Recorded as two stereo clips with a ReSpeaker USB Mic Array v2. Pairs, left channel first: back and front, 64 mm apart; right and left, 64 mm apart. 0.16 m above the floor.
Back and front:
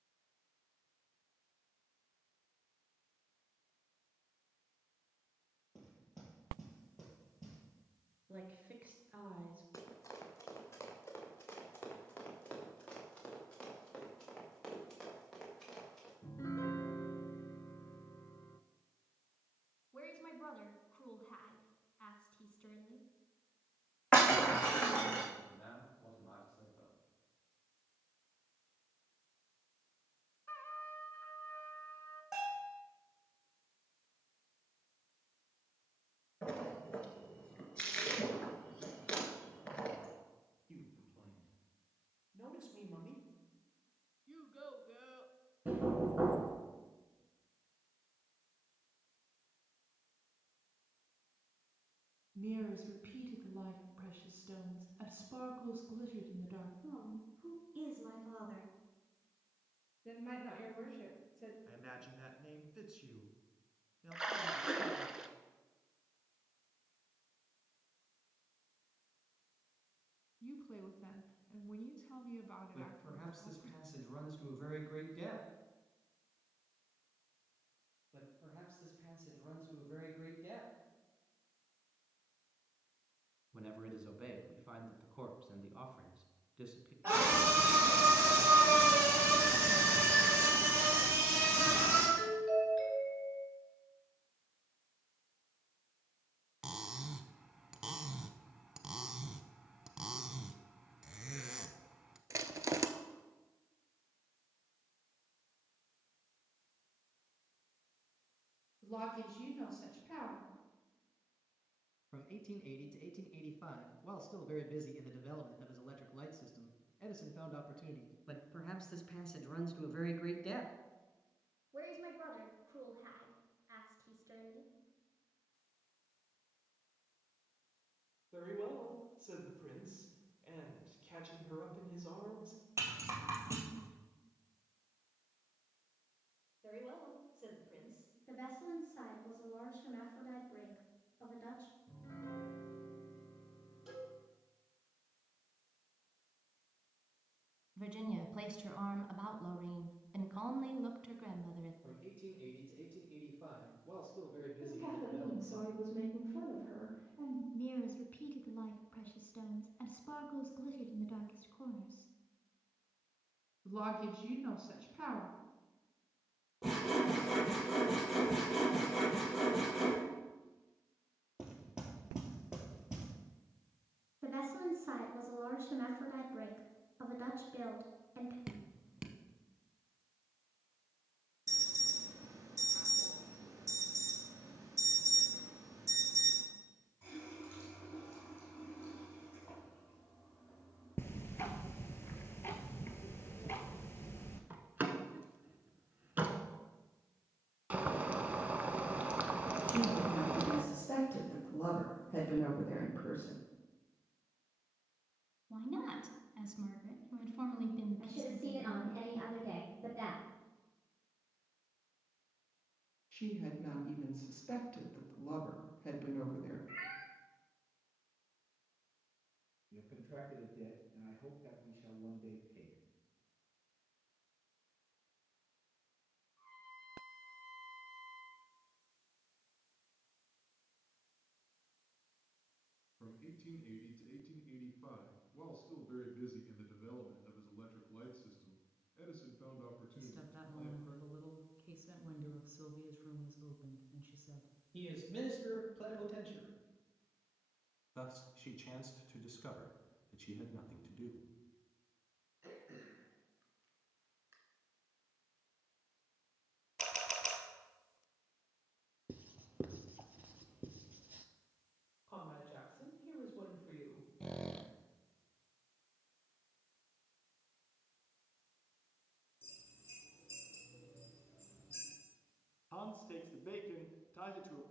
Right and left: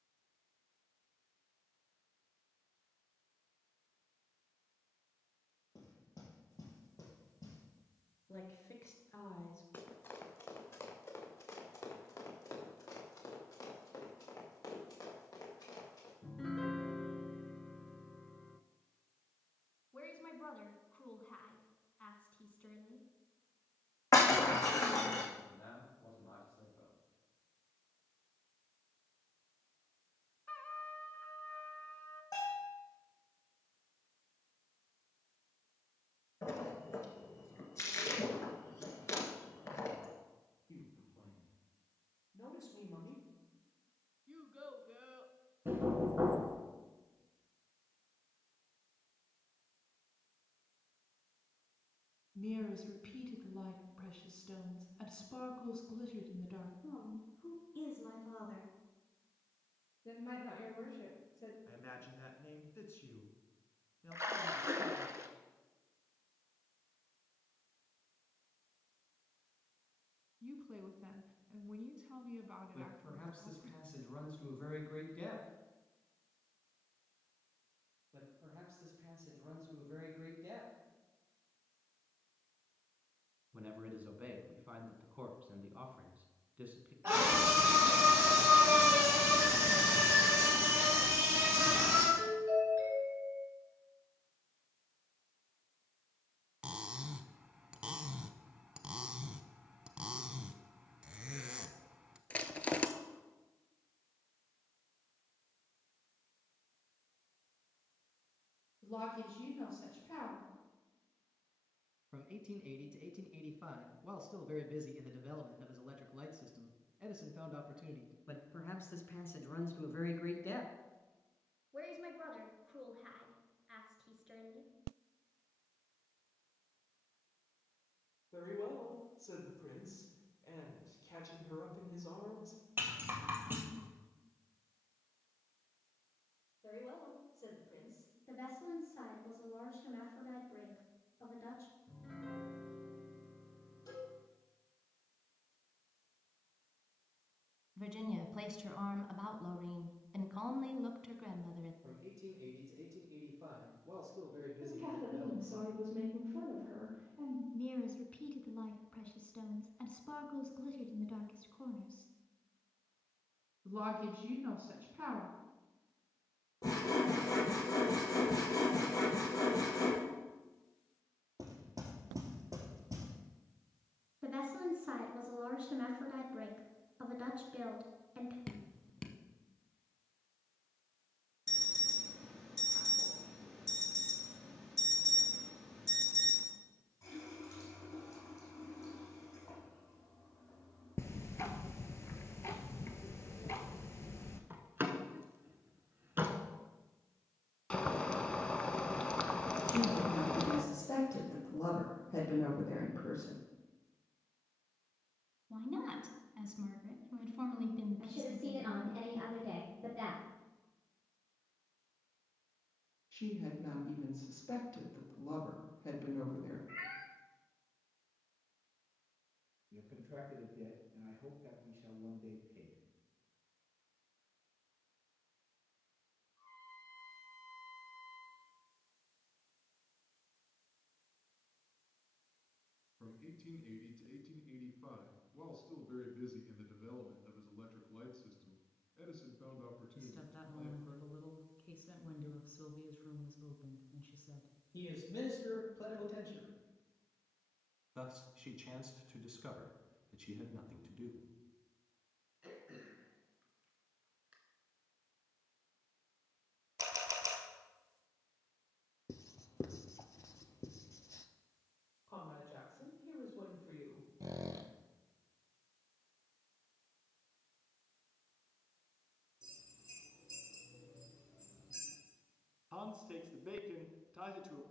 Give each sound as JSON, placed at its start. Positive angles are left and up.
{"t": 5.8, "sound": "knocking", "azimuth_deg": -95, "distance_m": 3.5}
{"t": 8.3, "sound": "a woman speaking", "azimuth_deg": -60, "distance_m": 2.0}
{"t": 9.7, "sound": "running footsteps", "azimuth_deg": -145, "distance_m": 2.5}
{"t": 16.2, "sound": "a piano", "azimuth_deg": -175, "distance_m": 0.6}
{"t": 19.9, "sound": "a woman speaking", "azimuth_deg": -130, "distance_m": 1.1}
{"t": 24.1, "sound": "breaking glass", "azimuth_deg": -105, "distance_m": 3.5}
{"t": 25.4, "sound": "a man speaking", "azimuth_deg": -100, "distance_m": 5.5}
{"t": 30.5, "sound": "a trumpet", "azimuth_deg": -145, "distance_m": 0.7}
{"t": 32.3, "sound": "a bell", "azimuth_deg": -85, "distance_m": 5.0}
{"t": 36.4, "sound": "a splash", "azimuth_deg": -110, "distance_m": 1.6}
{"t": 40.7, "sound": "a man speaking", "azimuth_deg": -75, "distance_m": 3.0}
{"t": 44.3, "sound": "a child speaking", "azimuth_deg": 70, "distance_m": 0.7}
{"t": 45.6, "sound": "knocking", "azimuth_deg": 55, "distance_m": 1.2}
{"t": 52.4, "sound": "a woman speaking", "azimuth_deg": -20, "distance_m": 1.4}
{"t": 56.8, "sound": "a woman speaking", "azimuth_deg": -55, "distance_m": 2.0}
{"t": 60.0, "sound": "a woman speaking", "azimuth_deg": -95, "distance_m": 3.5}
{"t": 61.7, "sound": "a man speaking", "azimuth_deg": -75, "distance_m": 1.4}
{"t": 64.1, "sound": "a splash", "azimuth_deg": 80, "distance_m": 0.8}
{"t": 70.4, "sound": "a woman speaking", "azimuth_deg": 140, "distance_m": 1.0}
{"t": 72.7, "sound": "a man speaking", "azimuth_deg": -105, "distance_m": 1.6}
{"t": 78.1, "sound": "a man speaking", "azimuth_deg": 50, "distance_m": 3.5}
{"t": 83.5, "sound": "a man speaking", "azimuth_deg": 60, "distance_m": 1.1}
{"t": 87.0, "sound": "a scream", "azimuth_deg": 55, "distance_m": 4.5}
{"t": 92.2, "sound": "a doorbell", "azimuth_deg": 90, "distance_m": 3.5}
{"t": 96.6, "sound": "cutlery clinking", "azimuth_deg": 60, "distance_m": 0.6}
{"t": 102.3, "sound": "crushing", "azimuth_deg": -25, "distance_m": 0.6}
{"t": 108.8, "sound": "a woman speaking", "azimuth_deg": -95, "distance_m": 3.5}
{"t": 112.1, "sound": "a man speaking", "azimuth_deg": 130, "distance_m": 1.1}
{"t": 118.3, "sound": "a man speaking", "azimuth_deg": -110, "distance_m": 1.5}
{"t": 121.7, "sound": "a woman speaking", "azimuth_deg": 10, "distance_m": 2.0}
{"t": 128.3, "sound": "a woman speaking", "azimuth_deg": -70, "distance_m": 3.5}
{"t": 132.8, "sound": "a rattle", "azimuth_deg": 35, "distance_m": 1.9}
{"t": 136.6, "sound": "a woman speaking", "azimuth_deg": -75, "distance_m": 4.0}
{"t": 138.3, "sound": "a woman speaking", "azimuth_deg": -115, "distance_m": 3.5}
{"t": 141.9, "sound": "a piano", "azimuth_deg": -175, "distance_m": 1.6}
{"t": 143.9, "sound": "a cowbell", "azimuth_deg": -85, "distance_m": 4.5}
{"t": 147.8, "sound": "a woman speaking", "azimuth_deg": 30, "distance_m": 1.0}
{"t": 151.8, "sound": "a man speaking", "azimuth_deg": 60, "distance_m": 4.5}
{"t": 154.6, "sound": "a woman speaking", "azimuth_deg": 30, "distance_m": 3.5}
{"t": 157.5, "sound": "a woman speaking", "azimuth_deg": -140, "distance_m": 1.3}
{"t": 163.7, "sound": "a woman speaking", "azimuth_deg": 65, "distance_m": 1.4}
{"t": 166.6, "sound": "sawing", "azimuth_deg": -90, "distance_m": 2.0}
{"t": 171.4, "sound": "knocking", "azimuth_deg": 80, "distance_m": 2.5}
{"t": 174.2, "sound": "a woman speaking", "azimuth_deg": 30, "distance_m": 1.5}
{"t": 178.5, "sound": "dripping", "azimuth_deg": -50, "distance_m": 0.7}
{"t": 181.5, "sound": "an alarm", "azimuth_deg": -5, "distance_m": 2.5}
{"t": 187.0, "sound": "a running tap", "azimuth_deg": -120, "distance_m": 5.5}
{"t": 191.0, "sound": "ticking", "azimuth_deg": -130, "distance_m": 0.9}
{"t": 194.5, "sound": "a door slam", "azimuth_deg": 50, "distance_m": 1.1}
{"t": 197.7, "sound": "boiling", "azimuth_deg": -35, "distance_m": 0.7}
{"t": 199.6, "sound": "a woman speaking", "azimuth_deg": -125, "distance_m": 5.5}
{"t": 205.5, "sound": "a woman speaking", "azimuth_deg": 45, "distance_m": 1.5}
{"t": 208.0, "sound": "a woman speaking", "azimuth_deg": 35, "distance_m": 2.5}
{"t": 213.1, "sound": "a woman speaking", "azimuth_deg": -110, "distance_m": 2.5}
{"t": 216.7, "sound": "a cat meowing", "azimuth_deg": 75, "distance_m": 4.0}
{"t": 219.7, "sound": "a man speaking", "azimuth_deg": 45, "distance_m": 3.5}
{"t": 226.4, "sound": "a trumpet", "azimuth_deg": -90, "distance_m": 3.0}
{"t": 233.0, "sound": "a man speaking", "azimuth_deg": -150, "distance_m": 1.5}
{"t": 239.9, "sound": "a woman speaking", "azimuth_deg": -40, "distance_m": 1.6}
{"t": 244.7, "sound": "a man speaking", "azimuth_deg": -100, "distance_m": 4.5}
{"t": 247.9, "sound": "a man speaking", "azimuth_deg": 145, "distance_m": 1.2}
{"t": 252.4, "sound": "throat clearing", "azimuth_deg": 30, "distance_m": 2.0}
{"t": 256.8, "sound": "a camera shutter", "azimuth_deg": 100, "distance_m": 1.4}
{"t": 259.1, "sound": "writing", "azimuth_deg": -60, "distance_m": 0.6}
{"t": 262.1, "sound": "a woman speaking", "azimuth_deg": -120, "distance_m": 4.0}
{"t": 264.2, "sound": "a squeak", "azimuth_deg": 105, "distance_m": 0.6}
{"t": 269.4, "sound": "a bell", "azimuth_deg": -120, "distance_m": 3.0}
{"t": 272.7, "sound": "a man speaking", "azimuth_deg": 150, "distance_m": 1.3}